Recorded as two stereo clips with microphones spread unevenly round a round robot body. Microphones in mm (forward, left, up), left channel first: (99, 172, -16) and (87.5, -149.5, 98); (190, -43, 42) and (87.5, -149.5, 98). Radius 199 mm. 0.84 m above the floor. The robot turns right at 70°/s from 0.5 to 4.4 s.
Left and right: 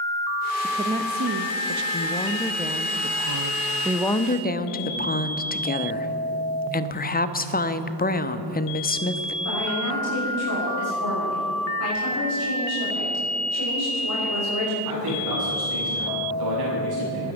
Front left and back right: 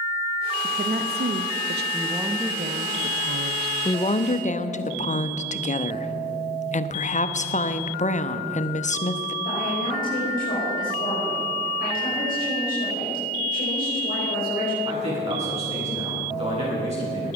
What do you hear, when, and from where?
0.6 s a woman speaking: 165° left, 0.6 m; by 1.8 s 110° right, 0.6 m
1.9 s a woman speaking: 120° left, 0.7 m; by 3.8 s 115° right, 0.7 m
3.9 s a woman speaking: 5° right, 1.0 m; by 9.3 s 35° left, 1.0 m
9.4 s a woman speaking: 55° left, 5 m
14.8 s a man speaking: 85° right, 7 m